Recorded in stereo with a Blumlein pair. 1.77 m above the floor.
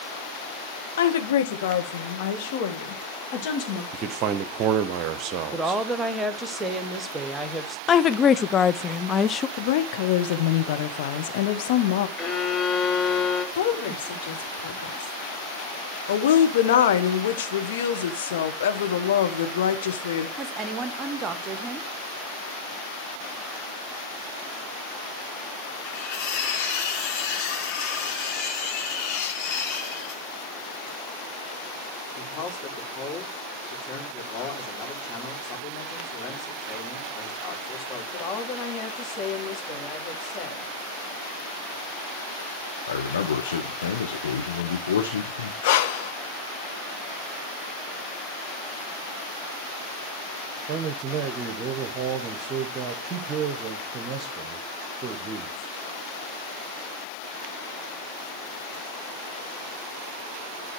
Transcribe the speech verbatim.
I have a great regard for him, I assure you. A gentleman. We could find the corner by ourselves. But all that I have to say in this way, I have... I have a great regard for him, I assure... The bright colors of many butterflies, and of some moth... Over, suggested Carlos. A will benign in which reveals itself ever the love that righteously... Has anyone undoctored him? Impulse that the whole to turn to the law as another channel supplementing forensic training by his arduous work. But all that I have to say in this way I have said. I remember a certain famous occasion when you forced me to... Finally tonight we have overhauled and served out two pairs of Finesco for boots.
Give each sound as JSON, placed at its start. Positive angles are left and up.
{"t": 1.0, "sound": "a woman speaking", "azimuth_deg": 65, "distance_m": 1.7}
{"t": 3.9, "sound": "a man speaking", "azimuth_deg": -35, "distance_m": 1.0}
{"t": 5.5, "sound": "a woman speaking", "azimuth_deg": -10, "distance_m": 1.4}
{"t": 7.9, "sound": "a woman speaking", "azimuth_deg": 25, "distance_m": 0.6}
{"t": 9.6, "sound": "a woman speaking", "azimuth_deg": 50, "distance_m": 1.0}
{"t": 12.2, "sound": "a violin", "azimuth_deg": 20, "distance_m": 1.6}
{"t": 13.6, "sound": "a woman speaking", "azimuth_deg": 55, "distance_m": 3.5}
{"t": 16.1, "sound": "a woman speaking", "azimuth_deg": 60, "distance_m": 1.5}
{"t": 20.4, "sound": "a woman speaking", "azimuth_deg": -25, "distance_m": 1.3}
{"t": 25.8, "sound": "cutlery clinking", "azimuth_deg": 40, "distance_m": 3.0}
{"t": 32.1, "sound": "a man speaking", "azimuth_deg": 30, "distance_m": 4.0}
{"t": 38.1, "sound": "a woman speaking", "azimuth_deg": 30, "distance_m": 3.0}
{"t": 42.9, "sound": "a man speaking", "azimuth_deg": 65, "distance_m": 1.5}
{"t": 45.6, "sound": "breathing", "azimuth_deg": 50, "distance_m": 0.9}
{"t": 50.7, "sound": "a man speaking", "azimuth_deg": -30, "distance_m": 1.3}